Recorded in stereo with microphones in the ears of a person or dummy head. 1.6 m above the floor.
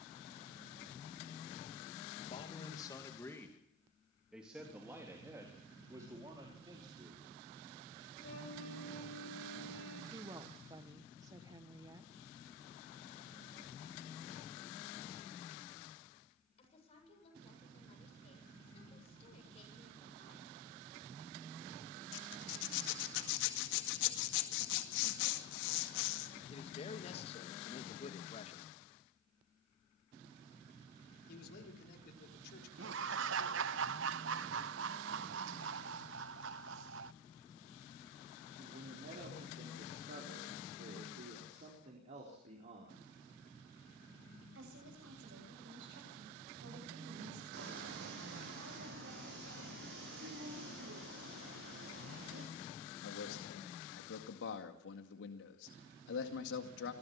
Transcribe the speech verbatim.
Father and son agreed. They said the light ahead was the one on Clint Street. "He won't, Bunny," said Henriette. As Cassandra looked up at her mother's face, something stirred vaguely in her heart. It is very necessary to make a good impression. He was later connected with the church group. When the meadow has been discovered, there will be a something else beyond. As soon as possible, finish trekking. Over three minutes. I was there. I broke a bar of one of the windows. I let myself drop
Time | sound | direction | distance
2.3 | a man speaking | 35° left (ahead or behind) | 2.5 m
8.2 | a flute | 85° left | 4.5 m
10.1 | a woman speaking | 20° right (ahead or behind) | 1.2 m
16.6 | a woman speaking | 40° left (ahead or behind) | 7.5 m
22.1 | a zipper | 75° left (ahead or behind) | 2 m
26.5 | a man speaking | 40° left (ahead or behind) | 1.6 m
31.3 | a man speaking | 65° left (ahead or behind) | 4.5 m
32.8 | laughter | 70° right (ahead or behind) | 0.9 m
38.6 | a man speaking | 45° right (ahead or behind) | 4 m
44.5 | a woman speaking | 85° right | 7 m
47.5 | footsteps | 70° right (ahead or behind) | 5 m
53.0 | a man speaking | 70° left (ahead or behind) | 1.9 m